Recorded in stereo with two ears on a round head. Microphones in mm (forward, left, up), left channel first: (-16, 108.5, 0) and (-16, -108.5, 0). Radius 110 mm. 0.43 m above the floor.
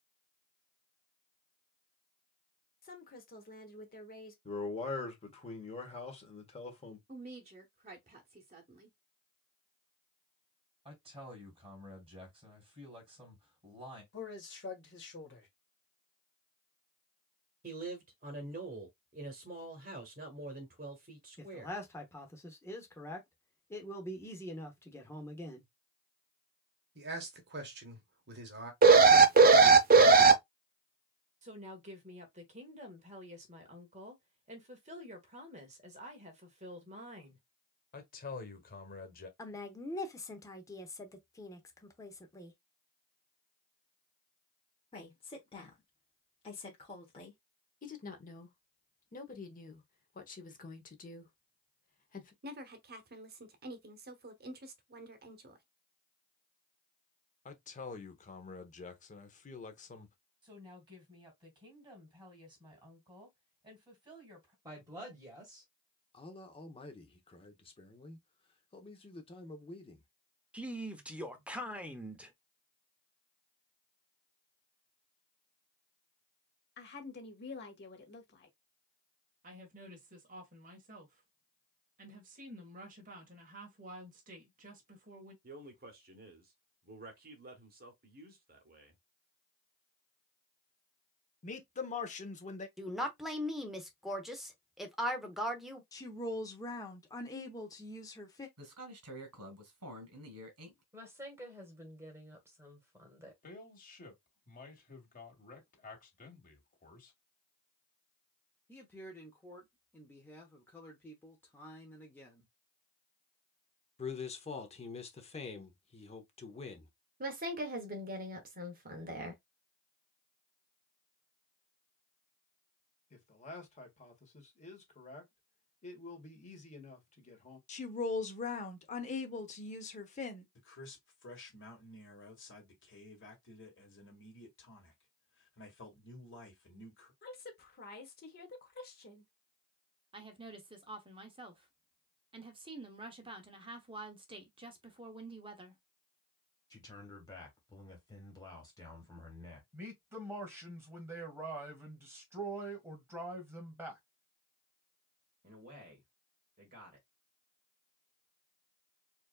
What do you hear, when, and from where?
2.8 s a woman speaking: 40° left (ahead or behind), 1.4 m
4.5 s a man speaking: 25° left (ahead or behind), 1.5 m
7.1 s a woman speaking: 25° right (ahead or behind), 1.1 m
10.8 s a man speaking: 25° right (ahead or behind), 2.5 m
14.1 s a man speaking: 50° left (ahead or behind), 2 m
17.6 s a man speaking: 30° right (ahead or behind), 1.2 m
21.4 s a man speaking: 10° left (ahead or behind), 1.1 m
26.9 s a man speaking: 45° right (ahead or behind), 1.4 m
28.8 s an alarm: 40° right (ahead or behind), 0.7 m
31.4 s a woman speaking: 30° right (ahead or behind), 1.3 m
37.9 s a man speaking: 35° left (ahead or behind), 1.3 m
39.4 s a woman speaking: 15° left (ahead or behind), 0.8 m
44.9 s a woman speaking: 25° left (ahead or behind), 1.4 m
47.8 s a woman speaking: 35° left (ahead or behind), 1.2 m
52.4 s a woman speaking: 40° right (ahead or behind), 1.0 m
57.5 s a man speaking: 30° left (ahead or behind), 0.9 m
60.4 s a woman speaking: 20° right (ahead or behind), 2.5 m
64.7 s a woman speaking: 15° right (ahead or behind), 1.7 m
66.1 s a man speaking: 25° left (ahead or behind), 0.9 m
70.5 s a man speaking: 5° right (ahead or behind), 0.9 m
76.8 s a woman speaking: 45° left (ahead or behind), 1.6 m
79.4 s a woman speaking: 35° right (ahead or behind), 1.6 m
85.4 s a man speaking: 40° right (ahead or behind), 1.3 m
91.4 s a man speaking: 30° left (ahead or behind), 0.9 m
92.8 s a woman speaking: centre (ahead or behind), 0.8 m
95.9 s a woman speaking: 15° left (ahead or behind), 0.8 m
98.6 s a man speaking: 65° right (ahead or behind), 1.9 m
100.9 s a woman speaking: 10° right (ahead or behind), 1.8 m
103.4 s a man speaking: 35° left (ahead or behind), 1.8 m
108.7 s a man speaking: 10° left (ahead or behind), 0.9 m
114.0 s a man speaking: 25° left (ahead or behind), 1.0 m
117.2 s a woman speaking: 35° right (ahead or behind), 1.0 m
123.1 s a man speaking: 30° left (ahead or behind), 1.7 m
127.7 s a woman speaking: 30° left (ahead or behind), 0.9 m
130.6 s a man speaking: 55° left (ahead or behind), 2 m
137.2 s a woman speaking: 40° left (ahead or behind), 1.4 m
140.1 s a woman speaking: 20° right (ahead or behind), 1.0 m
146.7 s a man speaking: 15° left (ahead or behind), 1.7 m
149.7 s a man speaking: 10° right (ahead or behind), 2.0 m
155.4 s a man speaking: 35° right (ahead or behind), 1.5 m